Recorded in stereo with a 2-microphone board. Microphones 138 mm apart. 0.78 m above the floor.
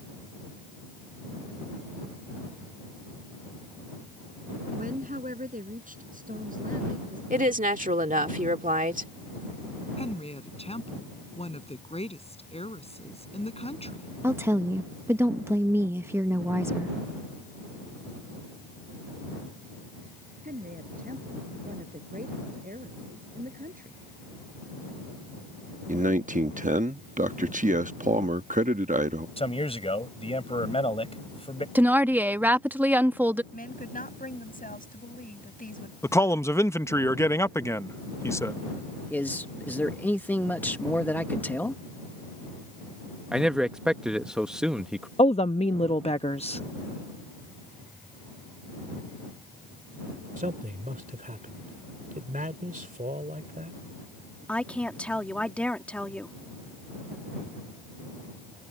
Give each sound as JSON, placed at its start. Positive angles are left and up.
{"t": 4.8, "sound": "a woman speaking", "side_deg": -75}
{"t": 7.3, "sound": "a woman speaking", "side_deg": -70}
{"t": 10.0, "sound": "a woman speaking", "side_deg": 45}
{"t": 14.2, "sound": "a woman speaking", "side_deg": -15}
{"t": 20.4, "sound": "a woman speaking", "side_deg": -80}
{"t": 25.9, "sound": "a man speaking", "side_deg": -65}
{"t": 29.4, "sound": "a man speaking", "side_deg": 45}
{"t": 31.8, "sound": "a woman speaking", "side_deg": -15}
{"t": 33.5, "sound": "a woman speaking", "side_deg": 80}
{"t": 36.0, "sound": "a man speaking", "side_deg": 20}
{"t": 39.1, "sound": "a man speaking", "side_deg": 15}
{"t": 43.3, "sound": "a man speaking", "side_deg": -5}
{"t": 45.2, "sound": "a woman speaking", "side_deg": 45}
{"t": 50.4, "sound": "a man speaking", "side_deg": -75}
{"t": 54.5, "sound": "a woman speaking", "side_deg": 10}